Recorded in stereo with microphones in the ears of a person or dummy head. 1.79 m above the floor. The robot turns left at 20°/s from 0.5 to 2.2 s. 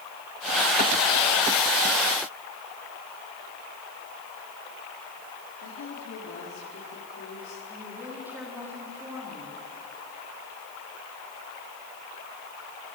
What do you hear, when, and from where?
5.6 s a woman speaking: 75° left (ahead or behind), 5 m
7.7 s a woman speaking: 10° right (ahead or behind), 4 m